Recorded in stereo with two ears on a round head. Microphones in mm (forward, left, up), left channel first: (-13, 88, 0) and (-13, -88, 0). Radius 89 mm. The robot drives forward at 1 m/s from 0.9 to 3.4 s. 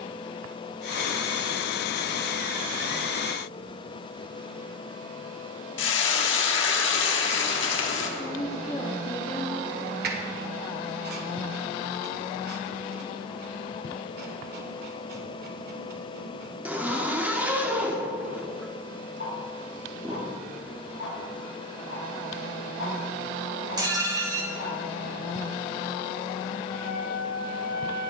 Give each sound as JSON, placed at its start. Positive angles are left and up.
{"t": 5.8, "sound": "frying", "side_deg": 65, "distance_m": 1.4}
{"t": 8.2, "sound": "a woman speaking", "side_deg": 20, "distance_m": 1.4}
{"t": 10.0, "sound": "a squeak", "side_deg": -55, "distance_m": 1.8}
{"t": 16.6, "sound": "a zipper", "side_deg": -10, "distance_m": 1.7}
{"t": 19.2, "sound": "ticking", "side_deg": 70, "distance_m": 4.0}
{"t": 23.8, "sound": "dishes clattering", "side_deg": -20, "distance_m": 3.0}
{"t": 26.7, "sound": "a trumpet", "side_deg": 50, "distance_m": 5.0}